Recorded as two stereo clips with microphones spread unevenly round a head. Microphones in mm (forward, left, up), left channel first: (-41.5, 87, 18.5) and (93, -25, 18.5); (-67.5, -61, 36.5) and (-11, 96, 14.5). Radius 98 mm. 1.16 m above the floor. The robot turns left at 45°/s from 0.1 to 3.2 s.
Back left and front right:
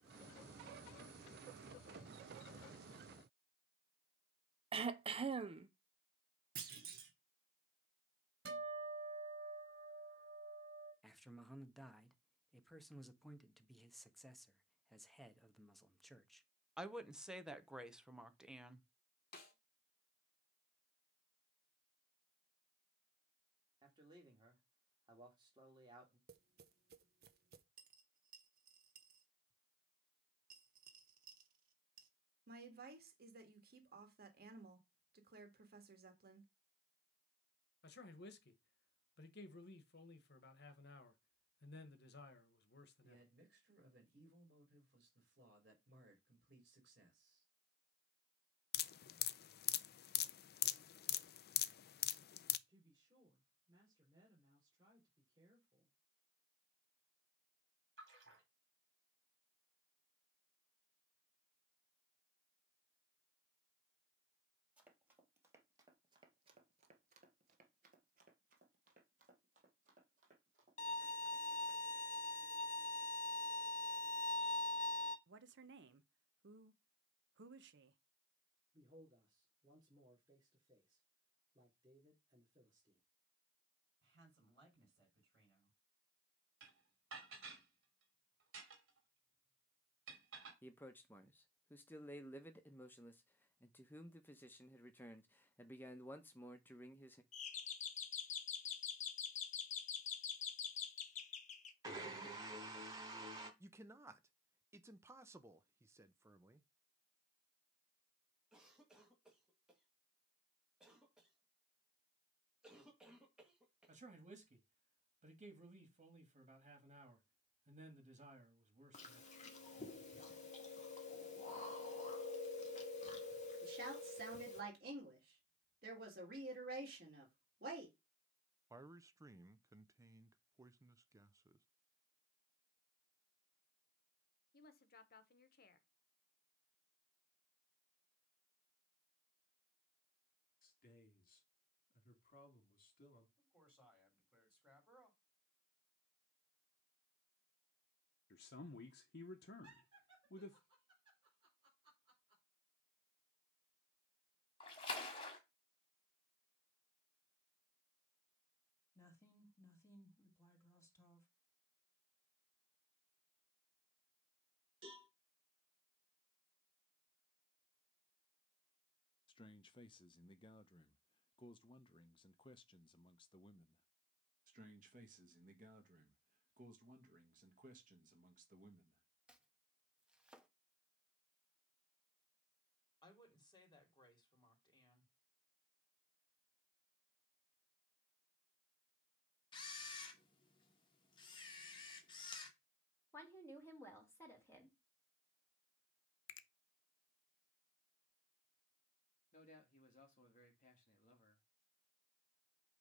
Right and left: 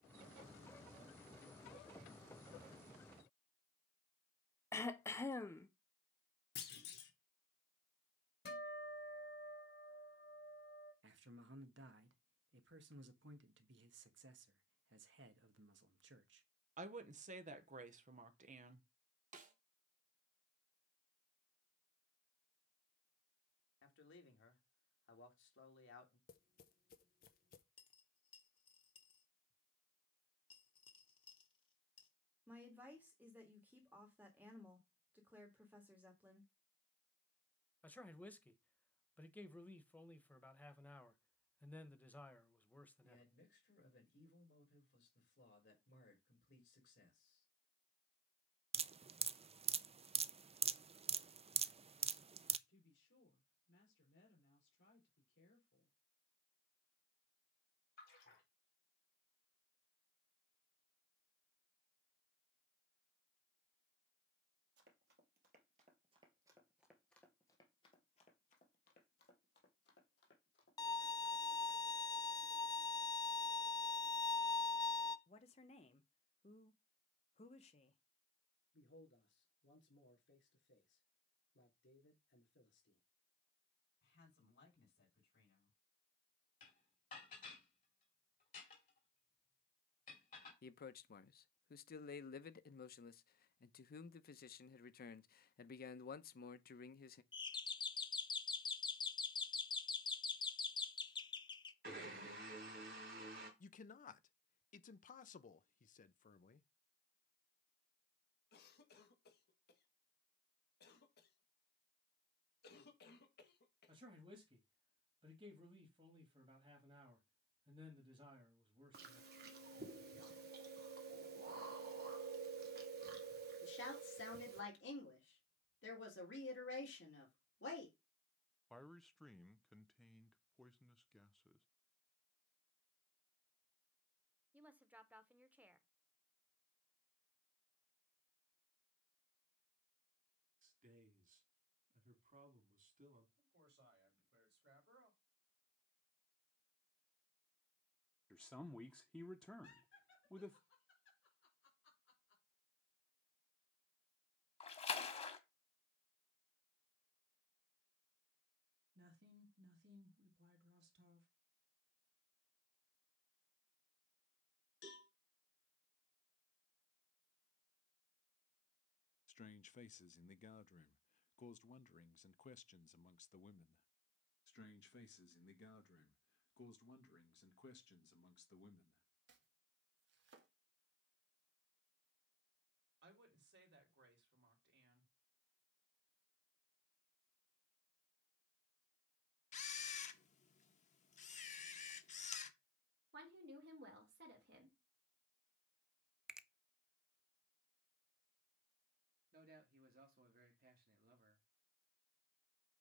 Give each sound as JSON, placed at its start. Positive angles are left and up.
{"t": 4.7, "sound": "throat clearing", "azimuth_deg": -35, "distance_m": 0.6}
{"t": 6.5, "sound": "a clunk", "azimuth_deg": -80, "distance_m": 1.4}
{"t": 8.4, "sound": "a guitar", "azimuth_deg": -70, "distance_m": 3.5}
{"t": 11.0, "sound": "a man speaking", "azimuth_deg": 50, "distance_m": 1.1}
{"t": 16.8, "sound": "a woman speaking", "azimuth_deg": 45, "distance_m": 1.0}
{"t": 19.3, "sound": "a snare drum", "azimuth_deg": 110, "distance_m": 1.4}
{"t": 23.8, "sound": "a man speaking", "azimuth_deg": -110, "distance_m": 1.8}
{"t": 26.3, "sound": "tapping", "azimuth_deg": -70, "distance_m": 0.7}
{"t": 27.8, "sound": "a dropped coin", "azimuth_deg": -65, "distance_m": 0.9}
{"t": 32.5, "sound": "a woman speaking", "azimuth_deg": -10, "distance_m": 1.6}
{"t": 37.8, "sound": "a man speaking", "azimuth_deg": 170, "distance_m": 1.0}
{"t": 43.0, "sound": "a man speaking", "azimuth_deg": -75, "distance_m": 4.0}
{"t": 48.7, "sound": "dripping", "azimuth_deg": 120, "distance_m": 0.5}
{"t": 52.7, "sound": "a woman speaking", "azimuth_deg": -110, "distance_m": 4.0}
{"t": 58.0, "sound": "a splash", "azimuth_deg": -75, "distance_m": 4.0}
{"t": 64.8, "sound": "running footsteps", "azimuth_deg": 40, "distance_m": 2.0}
{"t": 70.8, "sound": "a violin", "azimuth_deg": -170, "distance_m": 0.6}
{"t": 75.3, "sound": "a woman speaking", "azimuth_deg": -50, "distance_m": 0.9}
{"t": 78.7, "sound": "a man speaking", "azimuth_deg": -110, "distance_m": 4.0}
{"t": 84.0, "sound": "a woman speaking", "azimuth_deg": -75, "distance_m": 5.0}
{"t": 86.6, "sound": "dishes clattering", "azimuth_deg": -60, "distance_m": 2.5}
{"t": 90.6, "sound": "a man speaking", "azimuth_deg": -140, "distance_m": 0.7}
{"t": 97.3, "sound": "a doorbell", "azimuth_deg": -175, "distance_m": 0.8}
{"t": 101.8, "sound": "a blender", "azimuth_deg": 25, "distance_m": 2.0}
{"t": 103.6, "sound": "a man speaking", "azimuth_deg": -110, "distance_m": 0.7}
{"t": 108.5, "sound": "a cough", "azimuth_deg": -125, "distance_m": 1.9}
{"t": 113.9, "sound": "a man speaking", "azimuth_deg": 5, "distance_m": 1.8}
{"t": 118.9, "sound": "chewing", "azimuth_deg": 95, "distance_m": 1.6}
{"t": 123.6, "sound": "a woman speaking", "azimuth_deg": -80, "distance_m": 3.5}
{"t": 128.7, "sound": "a man speaking", "azimuth_deg": -5, "distance_m": 0.6}
{"t": 134.5, "sound": "a woman speaking", "azimuth_deg": 145, "distance_m": 1.1}
{"t": 140.6, "sound": "a man speaking", "azimuth_deg": 105, "distance_m": 2.5}
{"t": 143.4, "sound": "a man speaking", "azimuth_deg": 50, "distance_m": 3.0}
{"t": 148.3, "sound": "a man speaking", "azimuth_deg": 160, "distance_m": 0.8}
{"t": 149.6, "sound": "laughter", "azimuth_deg": -105, "distance_m": 4.5}
{"t": 154.6, "sound": "a splash", "azimuth_deg": -155, "distance_m": 1.3}
{"t": 158.9, "sound": "a woman speaking", "azimuth_deg": 65, "distance_m": 3.0}
{"t": 164.8, "sound": "a cowbell", "azimuth_deg": -105, "distance_m": 4.0}
{"t": 169.3, "sound": "a man speaking", "azimuth_deg": -155, "distance_m": 0.5}
{"t": 174.5, "sound": "a man speaking", "azimuth_deg": -85, "distance_m": 1.7}
{"t": 179.3, "sound": "chopping", "azimuth_deg": 45, "distance_m": 1.1}
{"t": 183.0, "sound": "a woman speaking", "azimuth_deg": 75, "distance_m": 2.5}
{"t": 189.5, "sound": "a camera shutter", "azimuth_deg": -155, "distance_m": 0.9}
{"t": 193.1, "sound": "a woman speaking", "azimuth_deg": 65, "distance_m": 2.5}
{"t": 196.3, "sound": "a finger snap", "azimuth_deg": 155, "distance_m": 0.6}
{"t": 199.3, "sound": "a man speaking", "azimuth_deg": 95, "distance_m": 1.7}